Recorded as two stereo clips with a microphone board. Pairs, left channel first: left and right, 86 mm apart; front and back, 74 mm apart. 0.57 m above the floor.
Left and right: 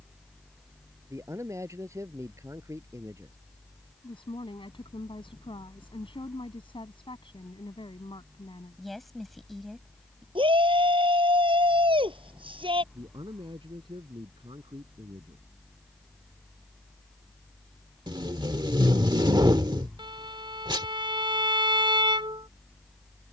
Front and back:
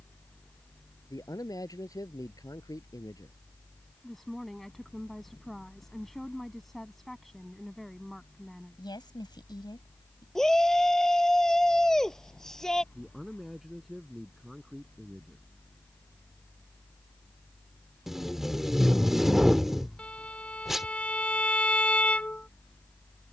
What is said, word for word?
The unimaginative need concrete images. This morning I took them by surprise and showed my dissatisfaction in a very marked manner. Yes, Missy Edith. The unimaginative need concrete images.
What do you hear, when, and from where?
1.1 s a man speaking: 35° right
4.0 s a woman speaking: 85° left
8.8 s a woman speaking: straight ahead
10.3 s a shout: 85° right
12.9 s a man speaking: 95° right
18.1 s tape being pulled: 95° right
20.0 s a violin: 70° right